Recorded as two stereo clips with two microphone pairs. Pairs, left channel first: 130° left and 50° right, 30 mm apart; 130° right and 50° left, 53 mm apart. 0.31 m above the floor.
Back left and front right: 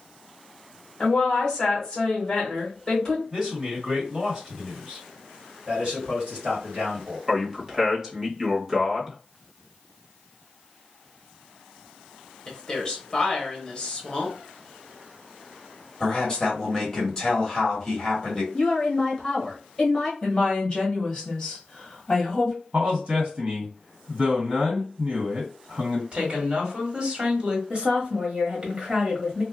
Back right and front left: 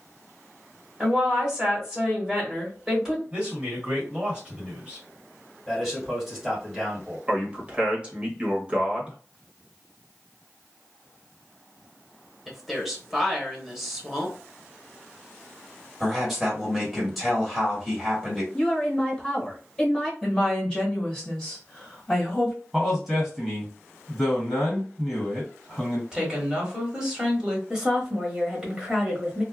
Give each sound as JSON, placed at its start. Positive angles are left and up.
{"t": 1.0, "sound": "a woman speaking", "azimuth_deg": 125, "distance_m": 1.3}
{"t": 3.3, "sound": "a man speaking", "azimuth_deg": -10, "distance_m": 1.7}
{"t": 5.7, "sound": "a man speaking", "azimuth_deg": -45, "distance_m": 1.8}
{"t": 7.3, "sound": "a man speaking", "azimuth_deg": 0, "distance_m": 1.0}
{"t": 12.5, "sound": "a woman speaking", "azimuth_deg": 135, "distance_m": 0.9}
{"t": 16.0, "sound": "a man speaking", "azimuth_deg": 140, "distance_m": 1.4}
{"t": 18.5, "sound": "a woman speaking", "azimuth_deg": 180, "distance_m": 1.0}
{"t": 20.2, "sound": "a woman speaking", "azimuth_deg": 155, "distance_m": 1.3}
{"t": 22.7, "sound": "a man speaking", "azimuth_deg": -40, "distance_m": 1.8}
{"t": 26.1, "sound": "a woman speaking", "azimuth_deg": -30, "distance_m": 1.4}
{"t": 27.7, "sound": "a woman speaking", "azimuth_deg": -30, "distance_m": 1.1}